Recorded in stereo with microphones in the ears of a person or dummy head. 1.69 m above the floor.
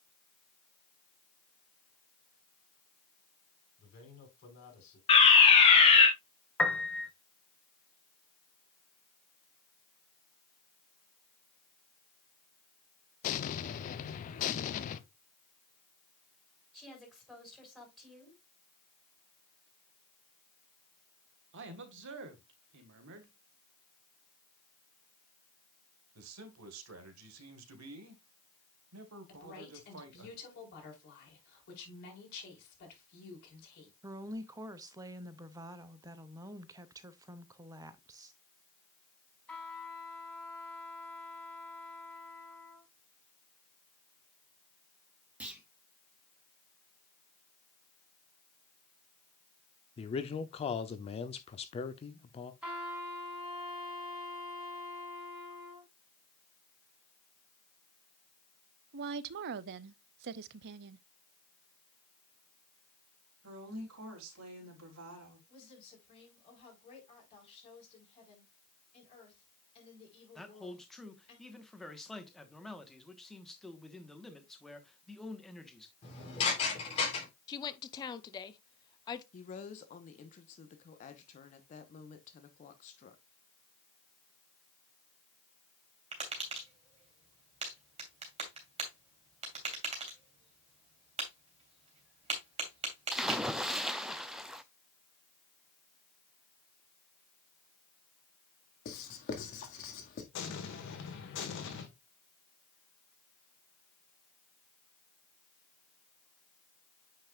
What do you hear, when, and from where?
3.8 s a man speaking: 65° left (ahead or behind), 4.5 m
5.1 s a fire alarm: 30° left (ahead or behind), 1.7 m
6.6 s a piano: 5° left (ahead or behind), 0.8 m
13.2 s an explosion: 45° left (ahead or behind), 0.8 m
16.7 s a woman speaking: centre (ahead or behind), 4.5 m
21.5 s a man speaking: 65° right (ahead or behind), 1.5 m
26.1 s a man speaking: 80° right, 1.8 m
29.3 s a woman speaking: 60° left (ahead or behind), 5 m
34.0 s a woman speaking: 15° right (ahead or behind), 0.6 m
39.5 s a trumpet: 10° left (ahead or behind), 6 m
45.4 s a clunk: 10° right (ahead or behind), 1.5 m
50.0 s a man speaking: 30° left (ahead or behind), 0.7 m
52.6 s a trumpet: 5° right (ahead or behind), 3.5 m
58.9 s a woman speaking: 60° right (ahead or behind), 0.6 m
63.4 s a woman speaking: 80° right, 3.5 m
65.5 s a woman speaking: 30° left (ahead or behind), 4.5 m
70.3 s a man speaking: 5° left (ahead or behind), 1.3 m
76.0 s dishes clattering: 35° left (ahead or behind), 3.5 m
77.5 s a woman speaking: 25° left (ahead or behind), 0.8 m
79.3 s a woman speaking: 40° left (ahead or behind), 1.1 m
86.1 s tapping: 30° right (ahead or behind), 2.5 m
93.1 s a splash: 5° right (ahead or behind), 0.6 m
98.8 s writing: 50° left (ahead or behind), 1.8 m
100.3 s an explosion: 65° left (ahead or behind), 1.7 m